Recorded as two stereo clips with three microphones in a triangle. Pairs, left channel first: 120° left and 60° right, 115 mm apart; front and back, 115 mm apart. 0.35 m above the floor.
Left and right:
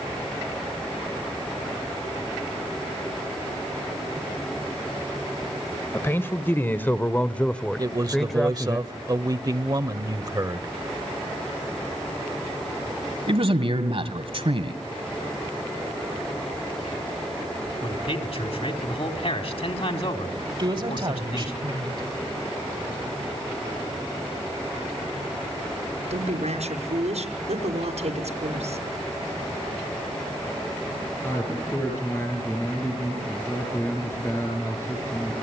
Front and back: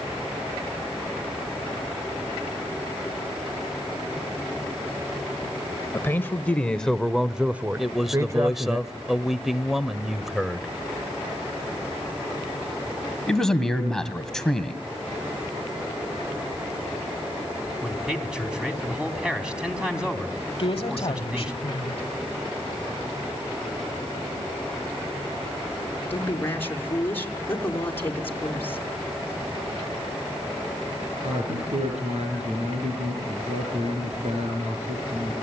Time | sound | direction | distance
5.9 | a man speaking | 60° left | 1.2 m
7.8 | a man speaking | 95° right | 1.0 m
13.3 | a man speaking | 85° right | 2.0 m
17.8 | a man speaking | 100° left | 3 m
20.6 | a woman speaking | 20° right | 1.7 m
26.1 | a woman speaking | 70° right | 5.5 m
31.2 | a man speaking | 170° right | 6.5 m